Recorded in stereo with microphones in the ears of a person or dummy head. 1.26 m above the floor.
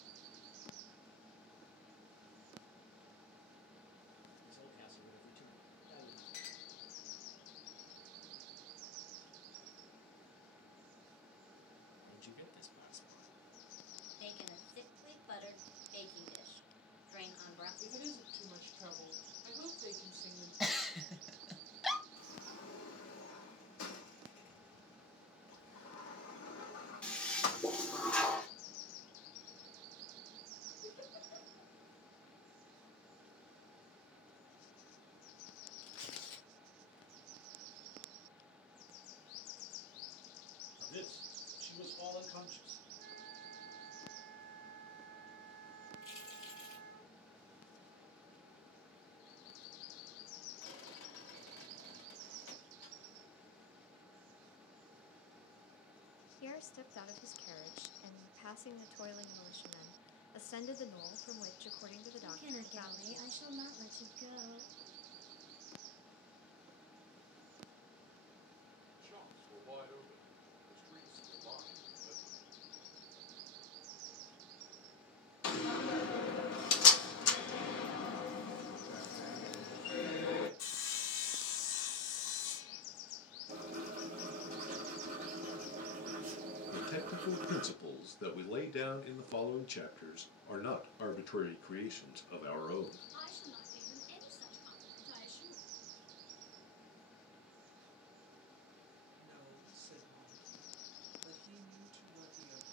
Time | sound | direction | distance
4.4 | a man speaking | 50° left (ahead or behind) | 1.0 m
6.3 | a clink | 40° left (ahead or behind) | 0.9 m
12.0 | a man speaking | 55° left (ahead or behind) | 1.4 m
14.2 | a woman speaking | 80° left | 1.6 m
17.8 | a woman speaking | 10° right (ahead or behind) | 2 m
20.6 | a giggle | 5° right (ahead or behind) | 0.7 m
22.2 | a sliding door | 70° left (ahead or behind) | 1.3 m
27.0 | a toilet flushing | 10° left (ahead or behind) | 0.6 m
30.8 | a giggle | 50° left (ahead or behind) | 2 m
35.8 | tearing paper | 70° left (ahead or behind) | 1.5 m
40.8 | a man speaking | 70° left (ahead or behind) | 1.5 m
43.0 | a flute | 15° right (ahead or behind) | 0.9 m
46.0 | keys jangling | 45° left (ahead or behind) | 3 m
50.6 | a rattle | 65° left (ahead or behind) | 2 m
56.4 | a woman speaking | 80° left | 0.5 m
62.2 | a woman speaking | 30° right (ahead or behind) | 0.8 m
69.0 | a man speaking | 5° right (ahead or behind) | 2.5 m
75.4 | a door slam | 70° left (ahead or behind) | 1.2 m
80.6 | sawing | 65° left (ahead or behind) | 0.7 m
83.5 | writing | 35° right (ahead or behind) | 1.0 m
86.7 | a man speaking | 55° left (ahead or behind) | 1.7 m
93.1 | a woman speaking | 70° left (ahead or behind) | 2 m
99.2 | a woman speaking | 65° right (ahead or behind) | 1.2 m